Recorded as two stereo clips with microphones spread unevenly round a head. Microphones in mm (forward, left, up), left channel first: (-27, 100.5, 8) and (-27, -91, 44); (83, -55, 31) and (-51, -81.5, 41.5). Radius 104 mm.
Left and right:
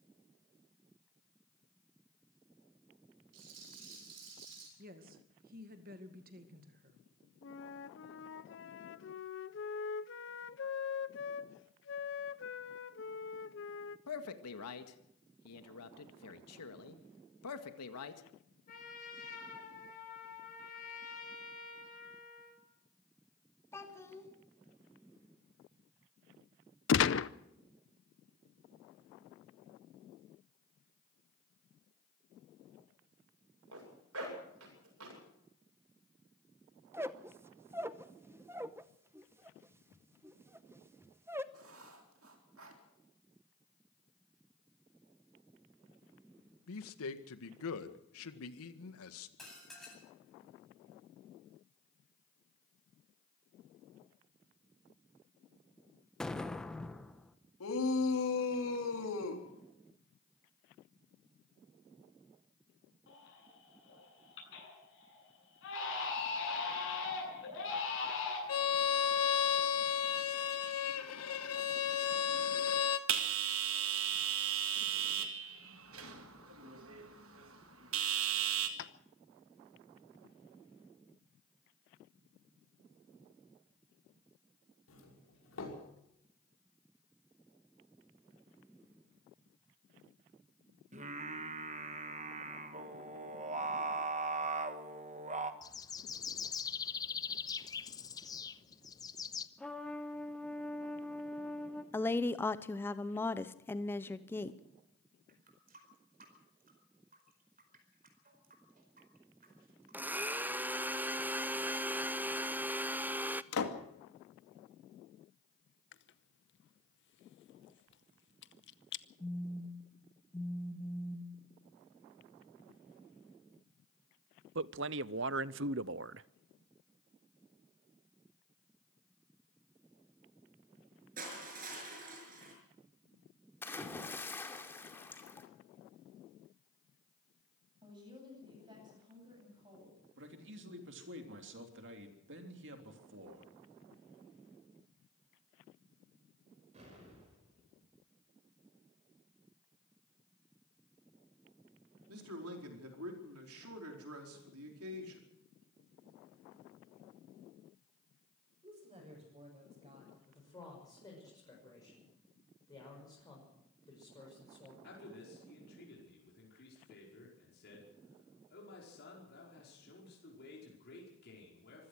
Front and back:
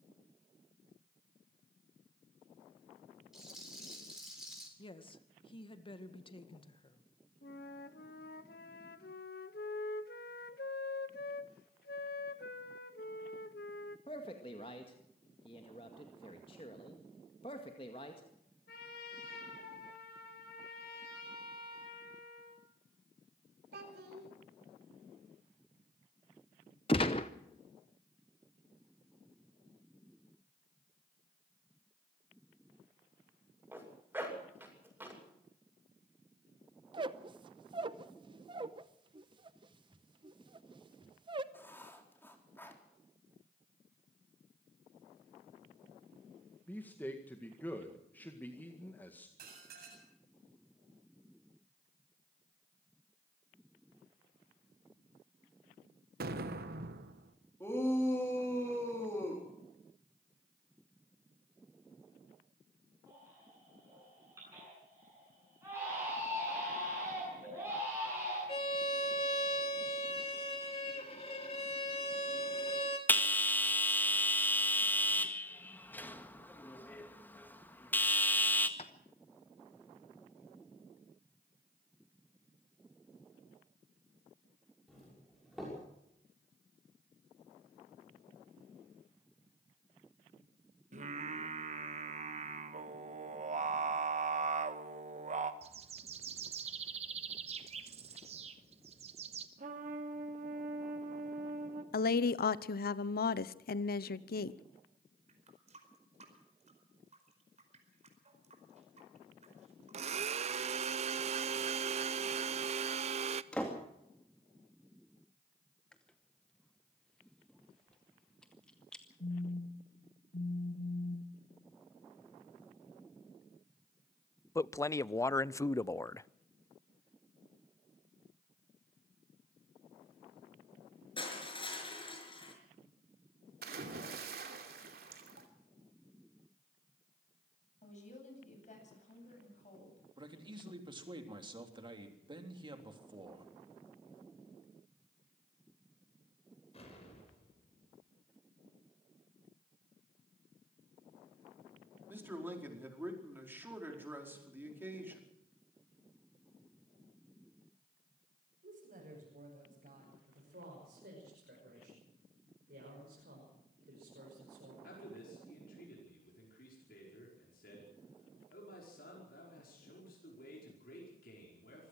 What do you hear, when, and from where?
3.3 s a rattle: 85° right, 7 m
4.8 s a woman speaking: 40° right, 2 m
7.4 s a flute: 50° left, 0.8 m
14.1 s a man speaking: 80° left, 1.9 m
18.7 s a trumpet: 35° left, 5.5 m
23.7 s a child speaking: 170° left, 3 m
26.9 s a gunshot: 70° left, 0.7 m
33.7 s a zipper: 95° right, 8 m
36.9 s a squeak: 145° right, 0.8 m
41.5 s writing: 65° right, 4 m
46.7 s a man speaking: 95° left, 1.8 m
49.4 s dishes clattering: straight behind, 9 m
56.2 s an explosion: straight behind, 1.2 m
57.6 s a shout: 90° left, 4 m
63.1 s a baby crying: 115° left, 9.5 m
68.5 s a violin: 75° left, 1.7 m
73.1 s a bell: 65° right, 2 m
78.8 s tapping: 70° left, 0.9 m
84.9 s a doorbell: 100° left, 6 m
90.9 s singing: 140° right, 1.5 m
95.6 s a bird: 165° left, 0.9 m
99.6 s a trumpet: 175° right, 1.6 m
101.9 s a woman speaking: 10° left, 0.9 m
105.3 s a running tap: 135° right, 5 m
109.9 s a blender: 160° right, 0.5 m
113.5 s a door slam: 95° left, 2 m
115.9 s chewing: 100° left, 0.8 m
119.2 s a phone buzzing: 5° left, 2.5 m
124.5 s a man speaking: 60° right, 0.6 m
131.2 s crushing: 40° right, 6 m
133.6 s a splash: 175° left, 2.5 m
137.8 s a woman speaking: 20° right, 9 m
140.2 s a man speaking: 115° right, 3.5 m
146.7 s an explosion: 30° right, 6 m
152.1 s a man speaking: 95° right, 5 m
158.6 s a woman speaking: 155° right, 8 m
160.3 s a man speaking: 165° left, 6.5 m
164.8 s a man speaking: 45° left, 5 m